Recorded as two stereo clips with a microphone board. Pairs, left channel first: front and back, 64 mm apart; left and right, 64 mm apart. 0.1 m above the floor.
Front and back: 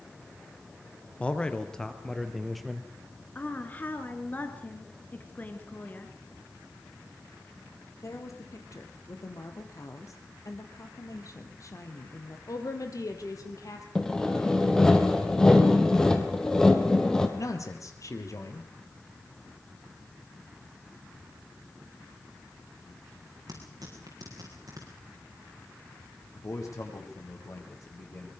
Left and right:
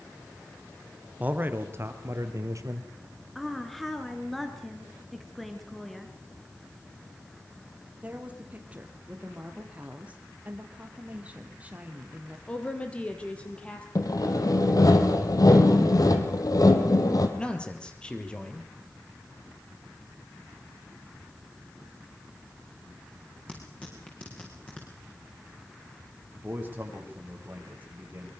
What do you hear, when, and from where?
1.2 s a man speaking: 55° right, 1.7 m; by 3.2 s 95° right, 3 m
3.4 s a woman speaking: 5° left, 1.9 m
8.0 s a woman speaking: 25° right, 2.5 m
12.5 s a woman speaking: 20° left, 3.5 m
13.9 s sawing: 80° left, 2.5 m
17.4 s a man speaking: 20° left, 3.5 m
23.5 s tearing paper: 160° left, 6 m
26.4 s a man speaking: 30° right, 6.5 m